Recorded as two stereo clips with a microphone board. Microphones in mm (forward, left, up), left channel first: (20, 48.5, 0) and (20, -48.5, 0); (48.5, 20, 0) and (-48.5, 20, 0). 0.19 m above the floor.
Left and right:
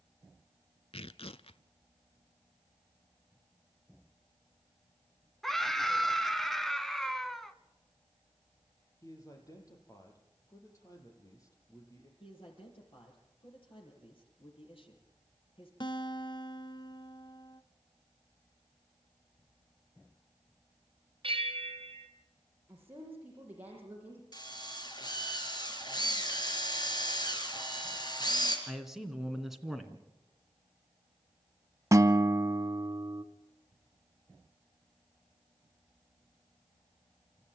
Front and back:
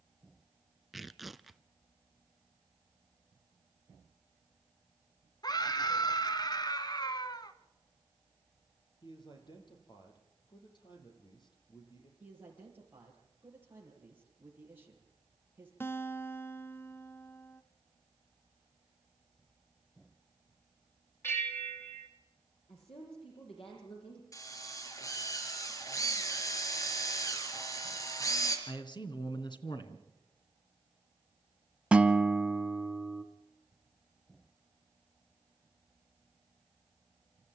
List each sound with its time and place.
0.9 s tearing paper: 90° left, 0.6 m
5.4 s a scream: 5° left, 1.5 m
9.0 s a man speaking: 35° left, 5 m
12.2 s a man speaking: 110° left, 6 m
15.8 s a guitar: 65° left, 0.7 m
21.2 s a bell: 65° right, 1.8 m
22.7 s a woman speaking: 15° right, 6 m
24.3 s a drill: 50° left, 4 m
28.7 s a man speaking: 5° right, 2.5 m
31.9 s a guitar: 110° right, 0.8 m